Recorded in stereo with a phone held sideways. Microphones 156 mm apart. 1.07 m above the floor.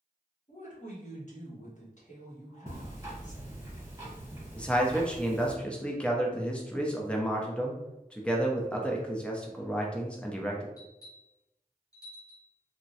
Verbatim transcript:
What will you do with the tale you have? Besides which, he industriously gathered the histories of their martyrdom, together with other ecclesiastical writings, and erected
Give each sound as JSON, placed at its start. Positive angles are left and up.
{"t": 0.5, "sound": "a woman speaking", "side_deg": 50, "distance_m": 1.3}
{"t": 2.7, "sound": "ticking", "side_deg": -15, "distance_m": 0.9}
{"t": 4.6, "sound": "a man speaking", "side_deg": 5, "distance_m": 0.6}
{"t": 10.8, "sound": "a bell", "side_deg": 25, "distance_m": 1.3}